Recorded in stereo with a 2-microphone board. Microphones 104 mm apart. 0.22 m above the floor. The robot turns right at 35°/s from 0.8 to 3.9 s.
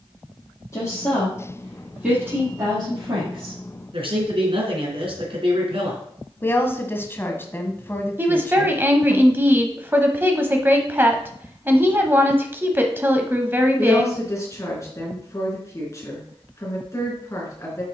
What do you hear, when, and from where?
0.7 s a woman speaking: 35° left (ahead or behind), 4.5 m; by 3.6 s 60° right (ahead or behind), 4.5 m
3.9 s a man speaking: 60° right (ahead or behind), 2.5 m
6.4 s a woman speaking: 25° left (ahead or behind), 1.2 m
8.2 s a woman speaking: 20° right (ahead or behind), 0.9 m
13.8 s a woman speaking: 30° left (ahead or behind), 3 m